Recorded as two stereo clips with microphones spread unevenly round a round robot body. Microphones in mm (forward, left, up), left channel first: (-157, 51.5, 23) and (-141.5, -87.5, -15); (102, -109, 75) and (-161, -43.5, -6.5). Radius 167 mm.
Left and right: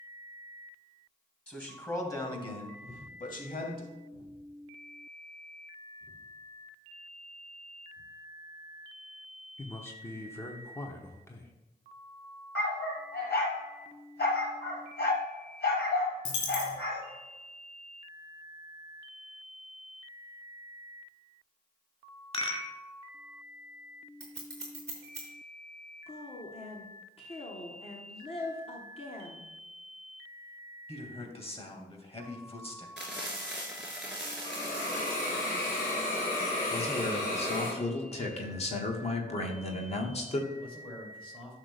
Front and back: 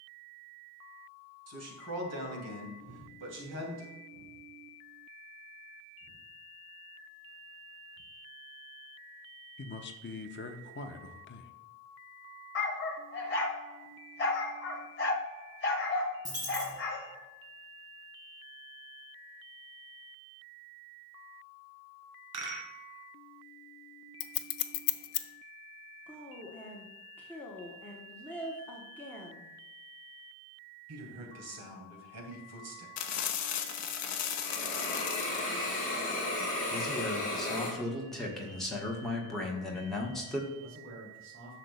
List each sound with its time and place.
1.5 s a man speaking: 175° right, 3 m; by 3.8 s 110° left, 3 m
2.8 s breathing: 150° left, 4 m
9.6 s a man speaking: 10° left, 0.8 m
12.6 s a dog barking: 50° left, 1.0 m
16.2 s a dropped coin: 90° left, 2 m
22.3 s a rattle: 145° left, 1.7 m
24.2 s scissors: straight ahead, 0.6 m
26.1 s a woman speaking: 100° left, 1.1 m
30.9 s a man speaking: 150° left, 2.5 m
33.0 s frying: 15° left, 0.8 m
34.4 s a hiss: 60° left, 3 m
36.7 s a man speaking: 105° left, 1.4 m
40.6 s a man speaking: 155° left, 2.5 m